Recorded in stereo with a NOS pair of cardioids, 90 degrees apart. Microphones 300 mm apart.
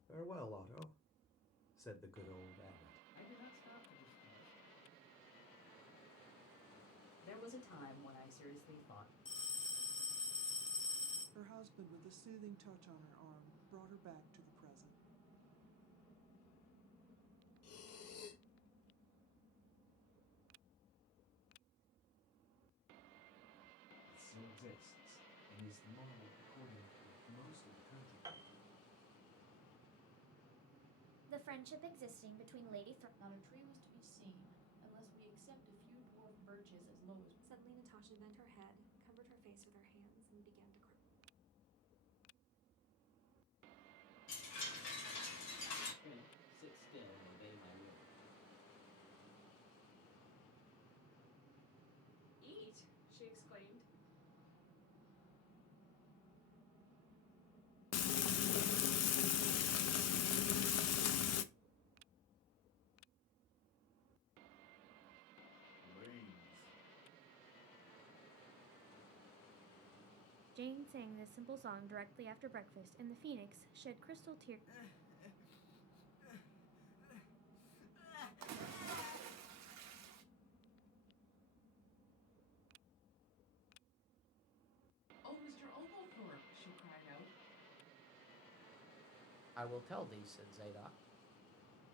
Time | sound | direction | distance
0.1 | a man speaking | 10° left | 0.8 m
3.1 | a man speaking | 60° left | 2 m
7.2 | a woman speaking | 60° left | 2.0 m
9.2 | a bell | 40° left | 1.2 m
11.3 | a woman speaking | 55° right | 0.8 m
17.6 | breathing | 50° left | 0.6 m
24.1 | a man speaking | 55° left | 2 m
28.2 | a piano | 10° right | 0.9 m
31.3 | a woman speaking | 60° right | 1.0 m
33.2 | a woman speaking | 70° right | 1.4 m
37.4 | a woman speaking | 70° right | 1.1 m
44.3 | a chime | 65° left | 2 m
46.0 | a man speaking | 65° left | 1.9 m
52.4 | a woman speaking | 70° left | 2.5 m
57.9 | frying | 55° left | 0.5 m
65.8 | a man speaking | 65° left | 2.5 m
70.5 | a woman speaking | 35° right | 0.6 m
74.7 | crying | 55° left | 0.7 m
78.4 | a splash | 55° right | 0.8 m
85.2 | a woman speaking | 60° left | 2.5 m
89.6 | a man speaking | straight ahead | 0.9 m